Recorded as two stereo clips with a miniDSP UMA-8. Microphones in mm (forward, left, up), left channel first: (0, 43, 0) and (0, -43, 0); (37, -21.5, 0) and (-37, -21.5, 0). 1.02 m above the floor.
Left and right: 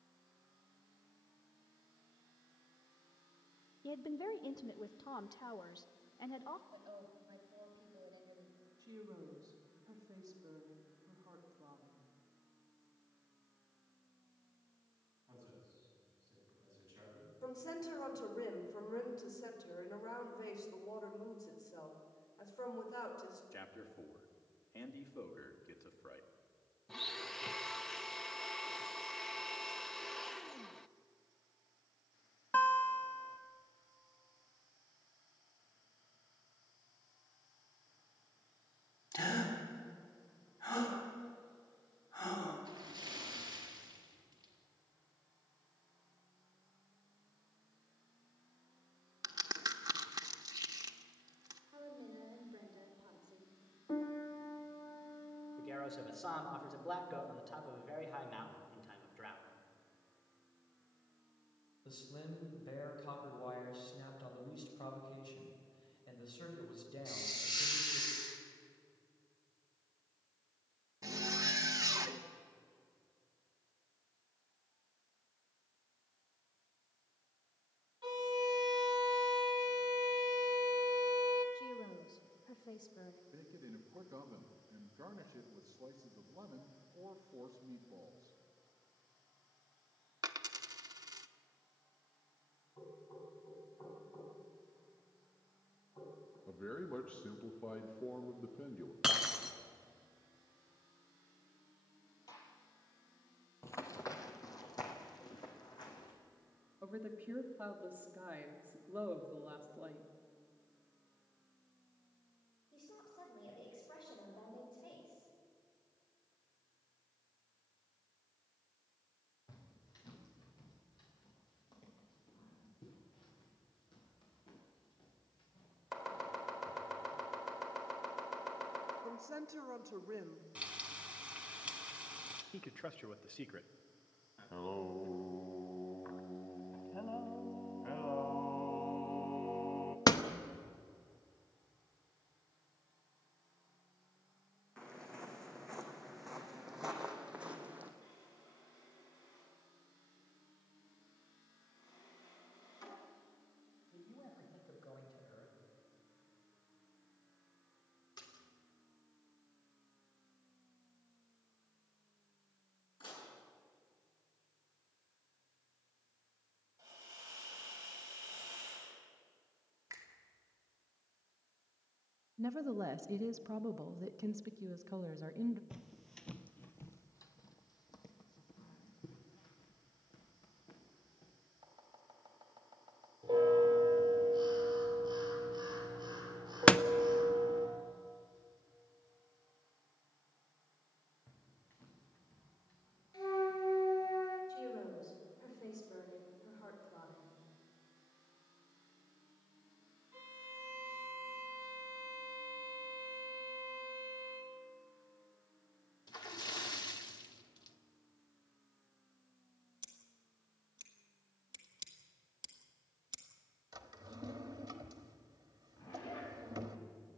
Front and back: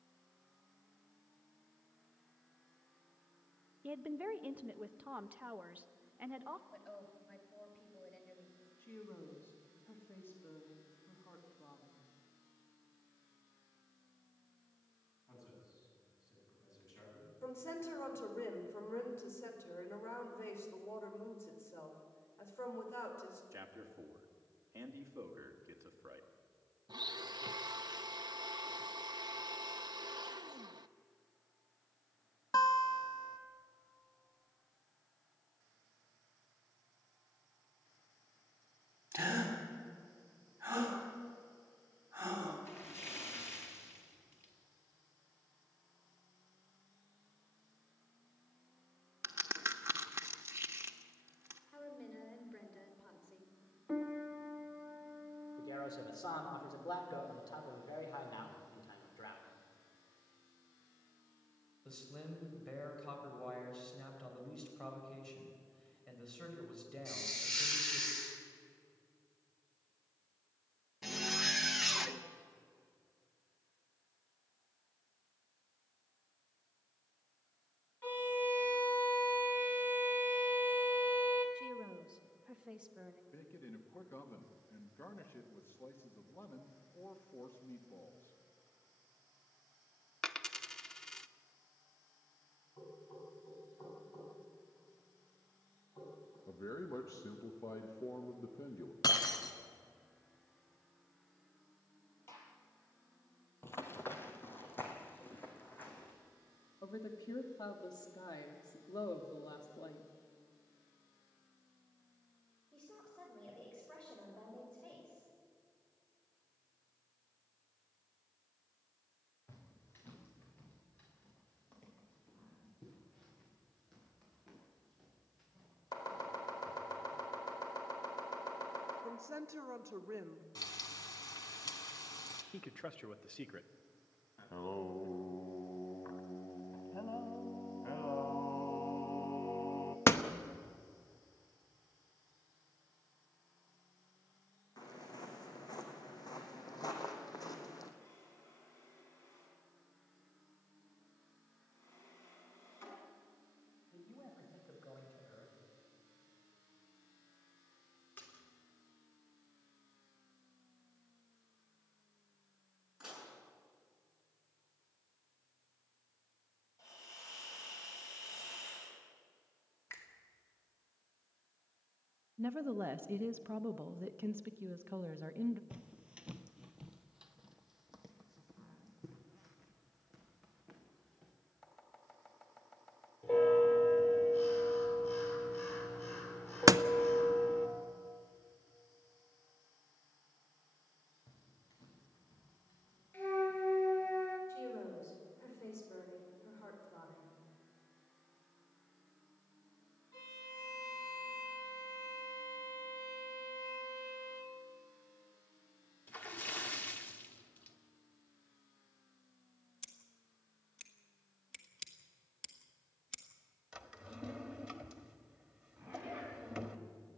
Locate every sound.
3.8 s a woman speaking: 115° left, 0.8 m
6.7 s a woman speaking: 75° right, 3.5 m
8.8 s a woman speaking: 55° right, 2.5 m
15.3 s a man speaking: 35° right, 8.5 m
17.4 s a woman speaking: 50° left, 3.5 m
23.5 s a man speaking: 135° left, 2.0 m
26.9 s a blender: 175° left, 0.6 m
32.5 s a guitar: 25° left, 1.2 m
39.1 s a gasp: 120° left, 4.5 m
42.6 s a splash: 55° right, 4 m
49.2 s a crack: 125° right, 1.1 m
51.7 s a woman speaking: 70° right, 3.5 m
53.9 s a piano: 100° left, 1.5 m
55.6 s a man speaking: 5° left, 3.5 m
61.9 s a man speaking: 80° left, 5 m
67.0 s a hiss: 80° left, 4.5 m
71.0 s a zipper: 95° right, 1.1 m
78.0 s a violin: 65° right, 2 m
81.5 s a woman speaking: 105° left, 1.7 m
83.3 s a man speaking: 55° right, 1.9 m
90.2 s a dropped coin: 80° right, 0.7 m
92.8 s knocking: 45° left, 7.5 m
96.5 s a man speaking: 20° left, 1.4 m
99.0 s breaking glass: 10° right, 2.5 m
102.3 s a gunshot: 50° left, 4 m
103.6 s running footsteps: 45° left, 1.7 m; by 106.1 s 65° left, 4 m
106.8 s a woman speaking: 25° right, 1.4 m
112.7 s a woman speaking: 75° left, 4.5 m
119.5 s footsteps: 55° left, 6 m; by 126.8 s 95° left, 11 m
125.9 s chopping: 5° right, 4.5 m
129.0 s a woman speaking: 135° right, 1.1 m
130.6 s frying: 15° right, 1.9 m
132.5 s a man speaking: 45° left, 0.8 m
134.4 s singing: 30° left, 1.2 m
140.1 s a door slam: 55° left, 0.7 m
144.8 s footsteps: 10° left, 3.5 m; by 147.9 s 25° right, 2.5 m
148.0 s a drawer: 50° left, 6 m
153.9 s a man speaking: 60° left, 5 m
158.2 s a splash: 60° left, 3.5 m
163.0 s dishes clattering: 100° left, 9 m
166.8 s a hiss: 40° right, 5.5 m
169.9 s a finger snap: 45° right, 2.5 m
172.4 s a woman speaking: 130° right, 0.9 m
175.7 s footsteps: 150° right, 1.0 m; by 181.3 s 90° left, 4 m
181.6 s chopping: 75° right, 3.5 m
183.2 s a bell: 60° right, 5 m
186.7 s a door slam: 165° left, 0.5 m
191.3 s footsteps: 30° left, 4.5 m; by 194.1 s 5° left, 6 m
193.1 s a flute: 60° left, 3 m
194.5 s a woman speaking: 50° left, 4.5 m
200.1 s a violin: 30° right, 3 m
206.1 s a splash: 60° left, 1.2 m
209.8 s scissors: 80° right, 1.7 m
213.7 s a drawer: 105° right, 1.3 m
215.8 s a zipper: 110° left, 7 m